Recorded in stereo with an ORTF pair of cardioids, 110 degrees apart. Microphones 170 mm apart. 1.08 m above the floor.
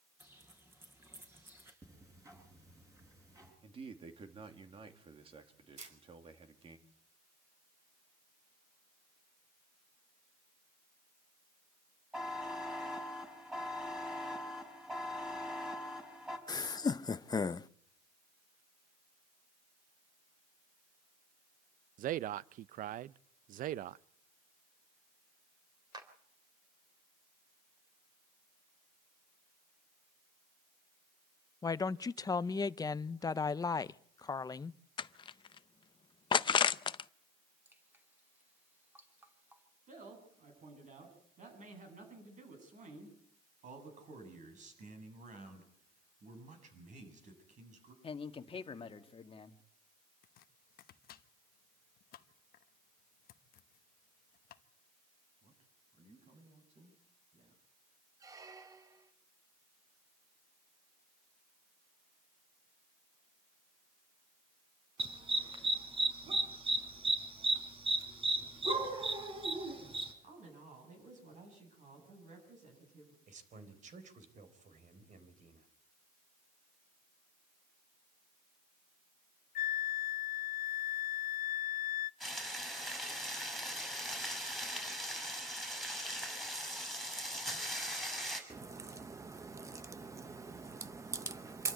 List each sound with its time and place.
0.2 s footsteps: 15° right, 5 m
1.8 s ticking: 20° right, 8.5 m
3.6 s a man speaking: 35° right, 2.5 m
5.8 s a camera shutter: 45° right, 5.5 m
12.1 s a buzzer: 5° right, 4.5 m
16.5 s laughter: 25° left, 0.6 m
22.0 s a man speaking: 55° right, 0.6 m
25.9 s a clap: 25° right, 4 m
31.6 s a woman speaking: 25° left, 0.6 m
35.0 s crushing: 30° left, 0.5 m
37.6 s dripping: 10° right, 3 m
39.9 s a man speaking: 50° right, 9.5 m
43.6 s a man speaking: 50° right, 8 m
48.0 s a man speaking: 35° left, 1.7 m
50.2 s chopping: 65° left, 1.1 m
55.4 s a man speaking: 40° right, 8.5 m
58.2 s a squeak: 20° right, 1.3 m
65.0 s a dog barking: 35° right, 5 m
70.2 s a woman speaking: 50° right, 8.5 m
73.3 s a man speaking: 50° right, 4.5 m
79.5 s a flute: 55° left, 0.6 m
82.2 s frying: straight ahead, 6.5 m
88.5 s a crack: 20° right, 0.8 m